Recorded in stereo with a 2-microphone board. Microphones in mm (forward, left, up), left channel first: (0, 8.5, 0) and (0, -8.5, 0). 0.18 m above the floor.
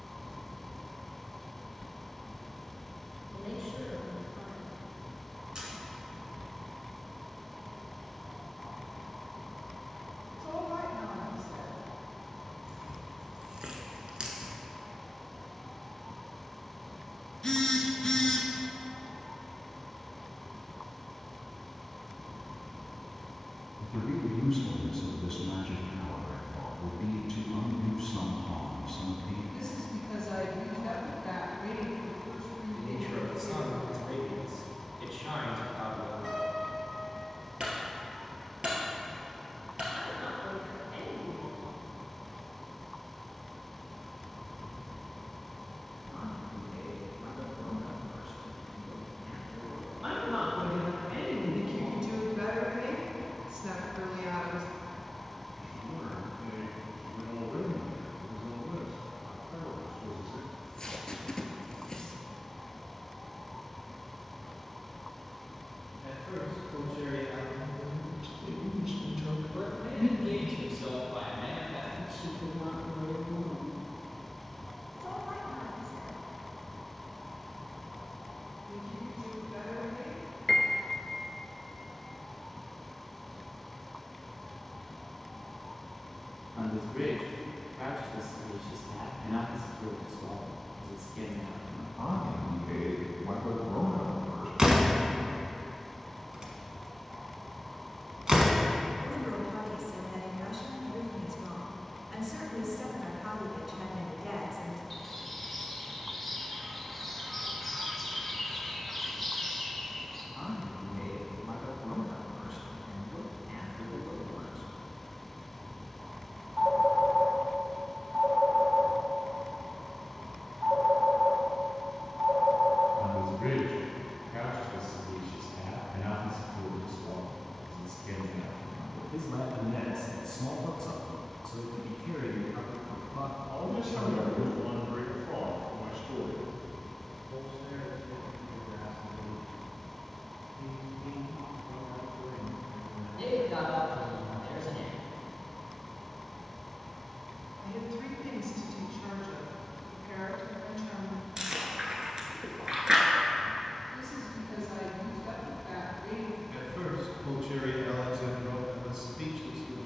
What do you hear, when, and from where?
3.3 s a woman speaking: 20° right (ahead or behind), 2.0 m
5.5 s a camera shutter: 50° right (ahead or behind), 1.7 m
10.3 s a woman speaking: centre (ahead or behind), 1.2 m
12.7 s tearing paper: 55° right (ahead or behind), 1.0 m
17.4 s a phone buzzing: 25° left (ahead or behind), 1.0 m
23.8 s a man speaking: 20° left (ahead or behind), 1.5 m
29.5 s a woman speaking: 35° left (ahead or behind), 1.3 m
32.7 s a man speaking: 15° right (ahead or behind), 1.3 m
36.2 s a piano: 5° right (ahead or behind), 1.7 m
37.6 s a clunk: 55° right (ahead or behind), 2.0 m
39.9 s a woman speaking: 35° right (ahead or behind), 2 m
46.1 s a man speaking: 5° right (ahead or behind), 2.0 m
50.0 s a woman speaking: 30° right (ahead or behind), 1.6 m
51.5 s a woman speaking: 45° right (ahead or behind), 1.7 m
55.5 s a man speaking: 15° right (ahead or behind), 1.4 m
60.5 s tape being pulled: 35° left (ahead or behind), 0.8 m
66.0 s a man speaking: centre (ahead or behind), 2 m
67.5 s a woman speaking: 25° right (ahead or behind), 1.3 m
69.5 s a man speaking: 5° right (ahead or behind), 2.5 m
72.0 s a woman speaking: 15° right (ahead or behind), 1.8 m
74.9 s a woman speaking: centre (ahead or behind), 1.3 m
78.7 s a woman speaking: 50° right (ahead or behind), 2 m
80.5 s a piano: 10° left (ahead or behind), 0.6 m
86.5 s a man speaking: 15° right (ahead or behind), 1.4 m
92.0 s a man speaking: 20° right (ahead or behind), 1.0 m
94.6 s a door slam: 40° right (ahead or behind), 1.0 m
99.0 s a woman speaking: 15° right (ahead or behind), 1.6 m
104.9 s a bird: 5° left (ahead or behind), 0.8 m
110.3 s a man speaking: 10° right (ahead or behind), 1.2 m
116.6 s a phone ringing: 70° right (ahead or behind), 2 m
123.0 s a man speaking: 35° left (ahead or behind), 2.5 m
129.1 s a man speaking: 35° left (ahead or behind), 1.9 m
133.5 s a man speaking: 20° right (ahead or behind), 1.2 m
137.2 s a man speaking: 15° left (ahead or behind), 2.5 m
143.2 s a man speaking: 25° left (ahead or behind), 1.1 m
147.6 s a woman speaking: 15° left (ahead or behind), 1.1 m
151.4 s chewing: 40° right (ahead or behind), 1.0 m
153.9 s a woman speaking: 10° left (ahead or behind), 1.6 m
156.5 s a man speaking: 30° right (ahead or behind), 1.2 m